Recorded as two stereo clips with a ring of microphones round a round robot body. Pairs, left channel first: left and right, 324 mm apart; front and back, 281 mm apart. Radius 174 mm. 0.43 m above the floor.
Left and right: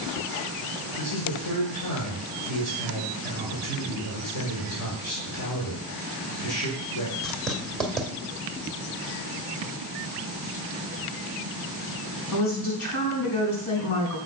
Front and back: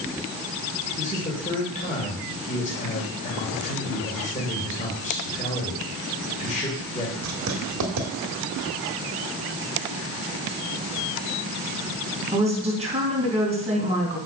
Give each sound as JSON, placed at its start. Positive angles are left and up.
{"t": 1.0, "sound": "a man speaking", "azimuth_deg": 60, "distance_m": 2.5}
{"t": 7.2, "sound": "writing", "azimuth_deg": 180, "distance_m": 1.8}
{"t": 12.3, "sound": "a woman speaking", "azimuth_deg": 115, "distance_m": 3.5}